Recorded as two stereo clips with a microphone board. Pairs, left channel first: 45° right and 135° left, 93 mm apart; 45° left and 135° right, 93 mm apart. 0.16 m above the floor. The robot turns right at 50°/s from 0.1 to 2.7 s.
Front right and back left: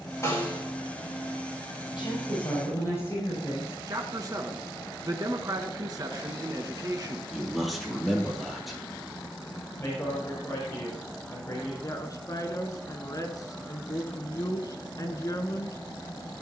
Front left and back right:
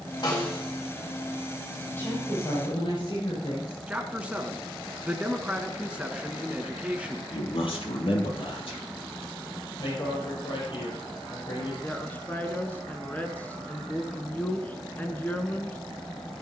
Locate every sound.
0.2 s a snare drum: 5° left, 5.5 m; by 0.6 s 25° left, 5.5 m
2.0 s a woman speaking: 25° right, 5.5 m; by 3.8 s 15° left, 5.5 m
3.9 s a man speaking: 155° left, 1.5 m
7.3 s a man speaking: 45° left, 3.5 m
9.8 s a man speaking: 15° left, 5 m
11.8 s a woman speaking: 20° right, 1.5 m